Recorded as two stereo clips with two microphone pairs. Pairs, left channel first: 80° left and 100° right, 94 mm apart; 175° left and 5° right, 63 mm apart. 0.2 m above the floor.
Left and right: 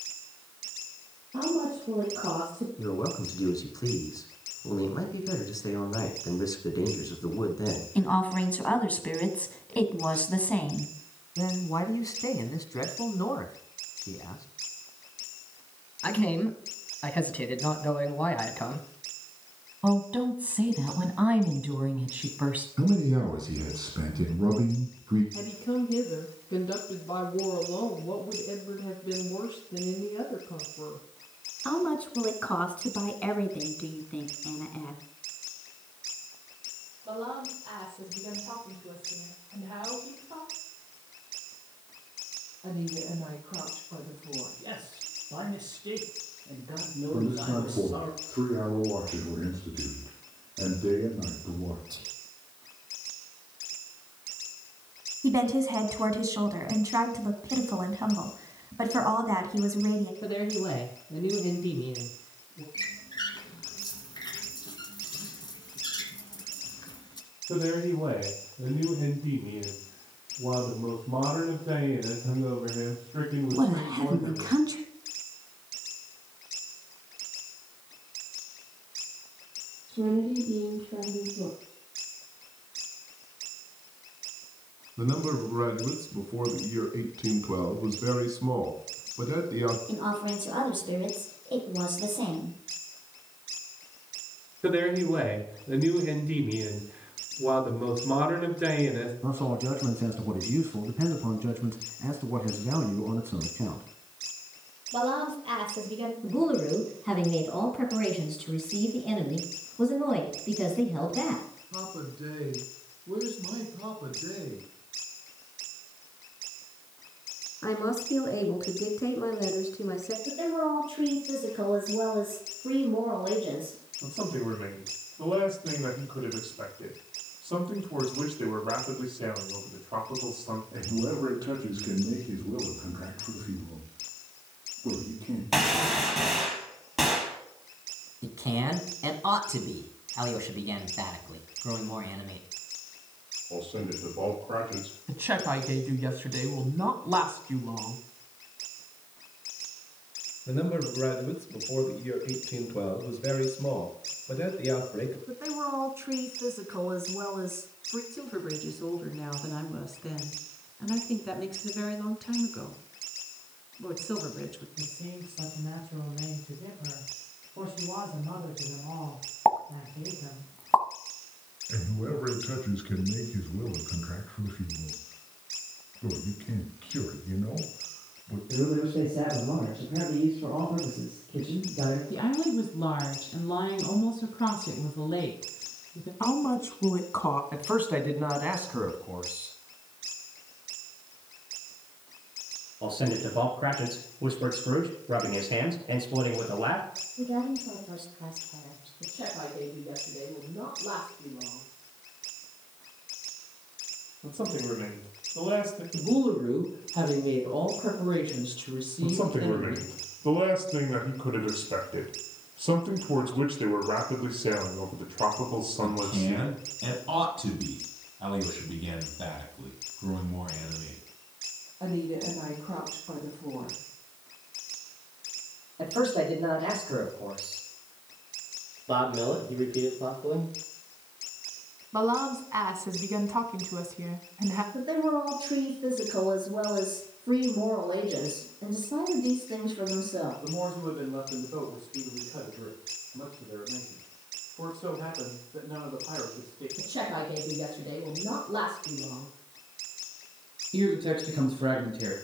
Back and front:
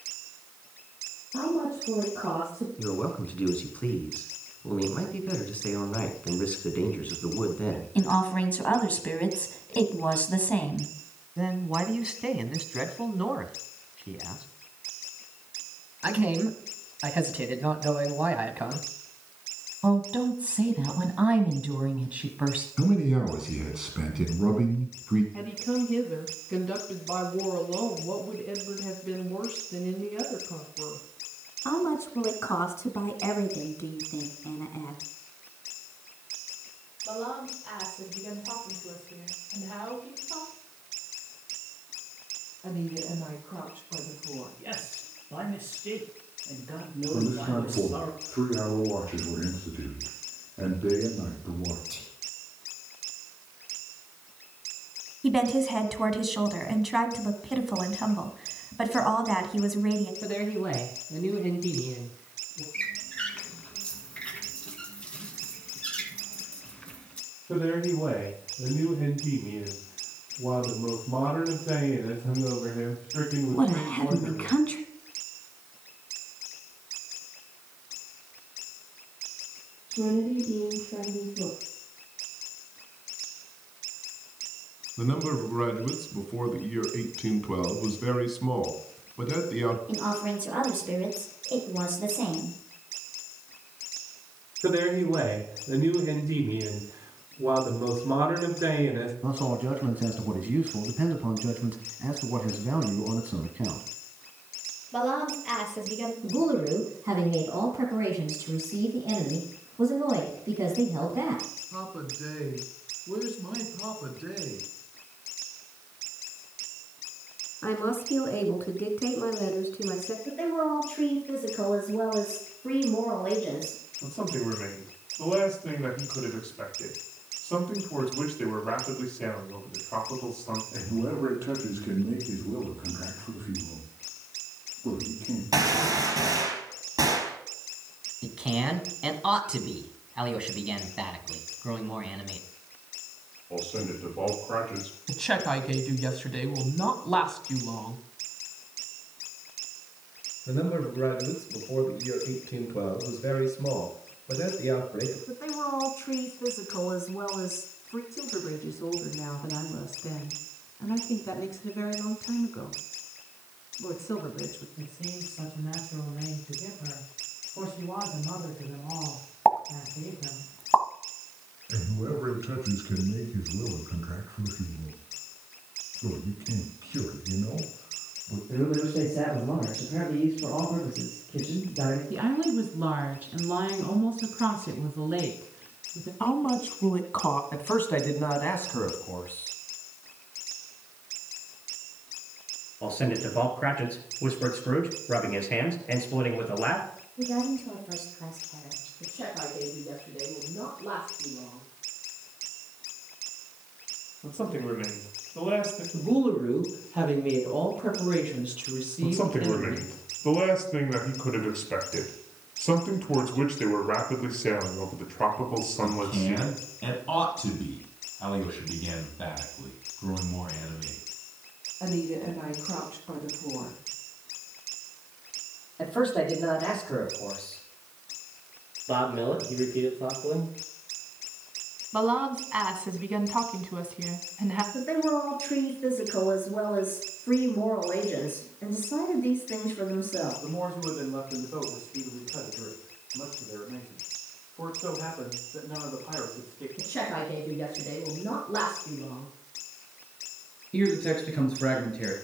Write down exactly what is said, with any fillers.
How much will it cost to... You're welcome to do as you please. Only it might be better to stay all night than risk the dangers of the wood then. In offering to other spirits, it was the same. Then why do you stay in this dreadful north? She asked. I came. I hesitated, not knowing why I had come. Oh, don't say that when I'm enduring it, she burst. How many hours he had spent in rubbing, Greek... Had he come hither, conducted by war alone, what would Edward have been worse than any other conqueror? How much will it cost to buy everything, do you think, Anna asked? Balaam's ass had begun talking to us here, and how he talked? Anita and I crouched by the floor. Yes, by mistake. And God knows From this time forward, three-hour watches were instituted, and day and night the watch. He bent his head toward his shoulder and tried to look pitiful and humble, but for all that he was radiant. For there he lay, the new Endymion. For there he lay, the new Endymion, while the most modern of Dianas hung over him, stricken with... What a heavenly country! Serenity being trending book. The number of graduates before the year eighteen twelve was very small, but at the... Uh, In offering to other spirits, it was the same. So there he lay, the new Endymion, while the most modern of Dianas... Thus all judgments as to what is useful depend upon judgments as to what has value on its own account. Balaam's ass has begun. Gularu, having made all preparations to receive the enemy, was annoyed because they held back. Papa Day, where's my Papa Day? I must feel able to dictate my letters to myself. But they were all tree physical as well as free moral agents. But something remained. The last thing that he could have expected. Something towards which they were rapidly sailing over the tropical sun. And whoever it touches can make his will a contract for the fuel. Well, he can. He can, and ought to be, Alyosha began emphatically, growing more animated. I'll send it to both Cratchits. The check I gave you yesterday will not last you long. The number of graduates before the year eighteen twelve was very small, but at the outbreak... But they were all tree physical as well as... Silverbridge is older now than I was then, and I think that makes it a very long time ago. Lord Silverbridge would... It seems such a natural name to give her, for she was a mother to them all, and gave them. And whoever it touches can make his will a contract for the funeral. So you can't cure it, you know? But the ruler states that was large, apparently used for all purposes. Kitchen, dining. The island was large, and lying almost across it was a lake. How much will it cost? At first I did not ask her, of course. I'll send it to Bob Cratchit, whispered Scrooge, rubbing his hands and splitting with a laugh. We got into our first class carriage. The check I gave you yesterday will not last too long. But something remained. The last thing... Gularu, having made all preparations to receive... But something remained. The last thing that he could have expected. Something towards which they were rapidly sailing over the tropical sunlit sea. Can, and ought to be, Alyosha began emphatically, growing more animated. Anita and I crouched by the floor. At first I did not ask her, of course. Bob Millet, he repeated thoughtfully. Balaam's ass has begun talking to us here, and have... But they were all tree physical as well as free moral agents, and decided these things for themselves. The more who had been left in the boat was speedily cut adrift, much to their amazement. For it so happened that none of the pirates escaped. The check I gave you yesterday will not last too long. Here the text becomes fragmentary.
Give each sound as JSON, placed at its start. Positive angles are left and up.
{"t": 1.3, "sound": "a woman speaking", "azimuth_deg": -65, "distance_m": 5.5}
{"t": 2.8, "sound": "a man speaking", "azimuth_deg": 115, "distance_m": 2.0}
{"t": 8.0, "sound": "a woman speaking", "azimuth_deg": 140, "distance_m": 1.6}
{"t": 11.4, "sound": "a man speaking", "azimuth_deg": 65, "distance_m": 1.4}
{"t": 16.0, "sound": "a man speaking", "azimuth_deg": 20, "distance_m": 1.2}
{"t": 19.8, "sound": "a woman speaking", "azimuth_deg": -45, "distance_m": 1.1}
{"t": 22.8, "sound": "a man speaking", "azimuth_deg": -80, "distance_m": 1.5}
{"t": 25.3, "sound": "a woman speaking", "azimuth_deg": 80, "distance_m": 1.8}
{"t": 31.6, "sound": "a woman speaking", "azimuth_deg": 150, "distance_m": 1.9}
{"t": 37.0, "sound": "a woman speaking", "azimuth_deg": -80, "distance_m": 8.0}
{"t": 42.6, "sound": "a woman speaking", "azimuth_deg": -70, "distance_m": 6.5}
{"t": 44.6, "sound": "a man speaking", "azimuth_deg": -60, "distance_m": 4.5}
{"t": 47.1, "sound": "a man speaking", "azimuth_deg": -55, "distance_m": 5.0}
{"t": 51.9, "sound": "whispering", "azimuth_deg": -95, "distance_m": 2.0}
{"t": 55.2, "sound": "a woman speaking", "azimuth_deg": -90, "distance_m": 1.5}
{"t": 60.2, "sound": "a man speaking", "azimuth_deg": 110, "distance_m": 2.0}
{"t": 62.7, "sound": "a squeak", "azimuth_deg": 105, "distance_m": 1.7}
{"t": 67.5, "sound": "a man speaking", "azimuth_deg": -85, "distance_m": 7.0}
{"t": 73.5, "sound": "a woman speaking", "azimuth_deg": -125, "distance_m": 2.0}
{"t": 79.9, "sound": "a woman speaking", "azimuth_deg": -85, "distance_m": 5.5}
{"t": 85.0, "sound": "a man speaking", "azimuth_deg": -95, "distance_m": 1.6}
{"t": 89.9, "sound": "a woman speaking", "azimuth_deg": -70, "distance_m": 5.5}
{"t": 94.6, "sound": "a man speaking", "azimuth_deg": -30, "distance_m": 3.5}
{"t": 99.2, "sound": "a man speaking", "azimuth_deg": -55, "distance_m": 1.3}
{"t": 104.9, "sound": "a woman speaking", "azimuth_deg": -90, "distance_m": 4.5}
{"t": 106.2, "sound": "a woman speaking", "azimuth_deg": -10, "distance_m": 2.0}
{"t": 111.7, "sound": "a man speaking", "azimuth_deg": -85, "distance_m": 2.5}
{"t": 117.6, "sound": "a woman speaking", "azimuth_deg": 130, "distance_m": 2.0}
{"t": 120.2, "sound": "a woman speaking", "azimuth_deg": -115, "distance_m": 4.5}
{"t": 124.0, "sound": "a man speaking", "azimuth_deg": -105, "distance_m": 6.5}
{"t": 130.7, "sound": "a man speaking", "azimuth_deg": -60, "distance_m": 5.5}
{"t": 135.5, "sound": "a gunshot", "azimuth_deg": -15, "distance_m": 3.0}
{"t": 138.2, "sound": "a man speaking", "azimuth_deg": -70, "distance_m": 1.7}
{"t": 143.5, "sound": "a man speaking", "azimuth_deg": -100, "distance_m": 6.5}
{"t": 145.1, "sound": "a woman speaking", "azimuth_deg": -110, "distance_m": 1.3}
{"t": 150.5, "sound": "a man speaking", "azimuth_deg": 140, "distance_m": 3.5}
{"t": 155.3, "sound": "a woman speaking", "azimuth_deg": -155, "distance_m": 1.9}
{"t": 158.1, "sound": "a woman speaking", "azimuth_deg": 170, "distance_m": 2.5}
{"t": 164.8, "sound": "a man speaking", "azimuth_deg": -85, "distance_m": 8.0}
{"t": 169.4, "sound": "a pop", "azimuth_deg": 140, "distance_m": 1.2}
{"t": 171.7, "sound": "a man speaking", "azimuth_deg": 0, "distance_m": 3.0}
{"t": 178.5, "sound": "a man speaking", "azimuth_deg": -80, "distance_m": 5.5}
{"t": 182.1, "sound": "a woman speaking", "azimuth_deg": 55, "distance_m": 2.0}
{"t": 186.2, "sound": "a woman speaking", "azimuth_deg": 125, "distance_m": 1.3}
{"t": 187.5, "sound": "a man speaking", "azimuth_deg": -160, "distance_m": 1.9}
{"t": 192.8, "sound": "a man speaking", "azimuth_deg": -115, "distance_m": 3.5}
{"t": 197.2, "sound": "a woman speaking", "azimuth_deg": -100, "distance_m": 4.0}
{"t": 199.0, "sound": "a woman speaking", "azimuth_deg": -65, "distance_m": 6.5}
{"t": 204.2, "sound": "a man speaking", "azimuth_deg": -110, "distance_m": 4.5}
{"t": 205.9, "sound": "a woman speaking", "azimuth_deg": -75, "distance_m": 5.0}
{"t": 209.0, "sound": "a man speaking", "azimuth_deg": -105, "distance_m": 4.0}
{"t": 215.8, "sound": "a man speaking", "azimuth_deg": -115, "distance_m": 5.5}
{"t": 221.8, "sound": "a woman speaking", "azimuth_deg": -60, "distance_m": 5.0}
{"t": 225.8, "sound": "a man speaking", "azimuth_deg": -105, "distance_m": 6.0}
{"t": 228.9, "sound": "a man speaking", "azimuth_deg": -55, "distance_m": 4.0}
{"t": 231.9, "sound": "a woman speaking", "azimuth_deg": -65, "distance_m": 1.5}
{"t": 234.7, "sound": "a woman speaking", "azimuth_deg": -130, "distance_m": 4.0}
{"t": 240.4, "sound": "a man speaking", "azimuth_deg": -70, "distance_m": 7.0}
{"t": 246.8, "sound": "a woman speaking", "azimuth_deg": -110, "distance_m": 3.5}
{"t": 250.7, "sound": "a man speaking", "azimuth_deg": -110, "distance_m": 3.0}